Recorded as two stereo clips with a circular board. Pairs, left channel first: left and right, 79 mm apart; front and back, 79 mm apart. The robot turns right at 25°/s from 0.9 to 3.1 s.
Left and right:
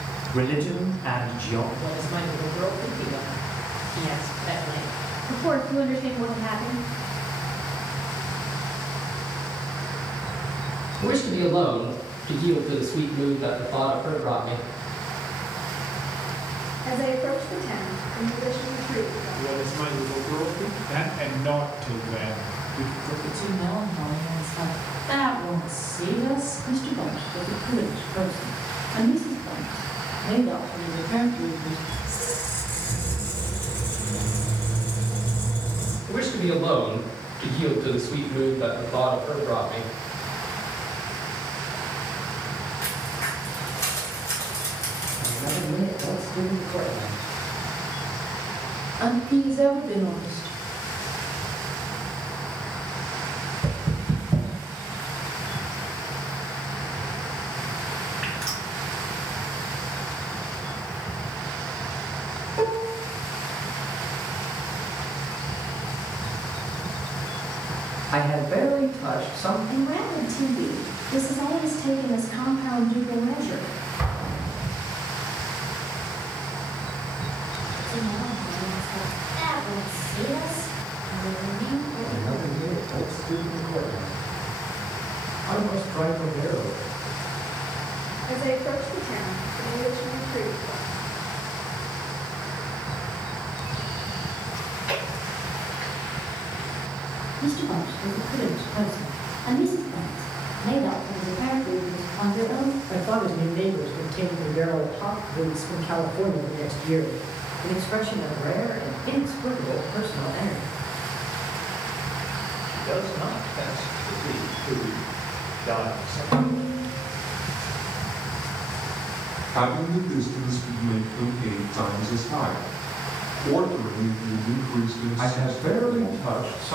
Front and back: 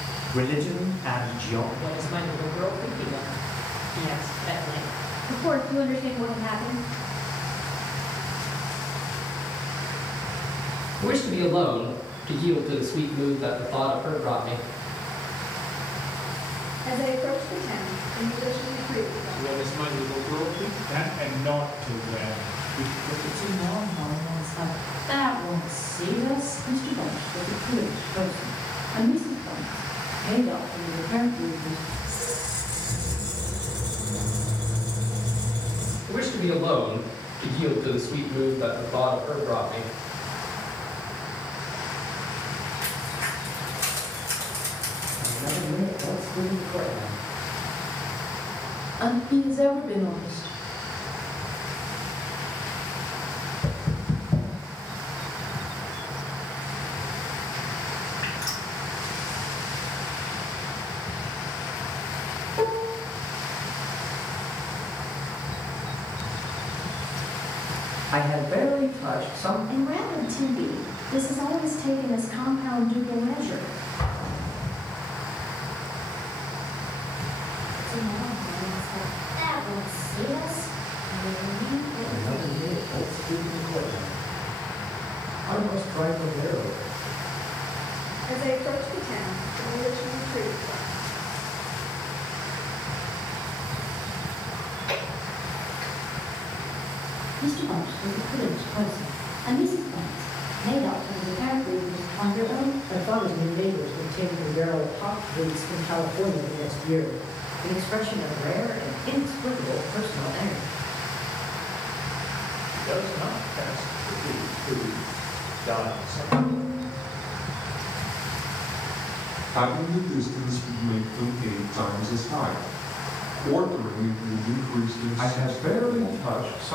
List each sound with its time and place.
0.3 s a man speaking: 40° left, 0.7 m; by 1.6 s 55° left, 0.7 m
1.8 s a woman speaking: 85° right, 0.8 m; by 4.9 s 55° right, 0.8 m
5.3 s a woman speaking: 15° right, 0.6 m
11.0 s a man speaking: 115° right, 1.3 m
16.9 s a woman speaking: 155° right, 0.7 m
19.4 s a woman speaking: 105° right, 0.6 m
20.9 s a man speaking: 175° right, 0.7 m
23.2 s a woman speaking: 60° left, 1.3 m
26.7 s a woman speaking: 175° right, 1.2 m
31.9 s a squeak: 155° left, 0.5 m
36.1 s a man speaking: 165° left, 1.7 m
42.8 s a crack: 135° left, 1.1 m
45.2 s a man speaking: straight behind, 0.6 m
49.0 s a woman speaking: 50° right, 0.9 m
53.6 s knocking: 20° right, 0.8 m
58.2 s dripping: 5° left, 1.2 m
62.6 s dishes clattering: 145° right, 0.5 m
68.1 s a man speaking: 165° left, 1.1 m
69.7 s a woman speaking: 115° left, 1.1 m
74.0 s an explosion: 15° right, 0.7 m
77.8 s a woman speaking: 165° left, 1.7 m
82.0 s a man speaking: 60° right, 0.8 m
85.5 s a man speaking: 170° left, 1.7 m
88.3 s a woman speaking: 60° left, 1.3 m
94.5 s chewing: 165° right, 1.0 m
97.4 s a woman speaking: 85° left, 1.9 m
102.9 s a woman speaking: 10° left, 0.8 m
107.6 s a man speaking: 85° left, 1.4 m
112.7 s a man speaking: 165° left, 1.6 m
116.3 s a snare drum: 115° right, 0.6 m
119.5 s a man speaking: 150° left, 1.7 m
125.2 s a man speaking: 85° left, 1.9 m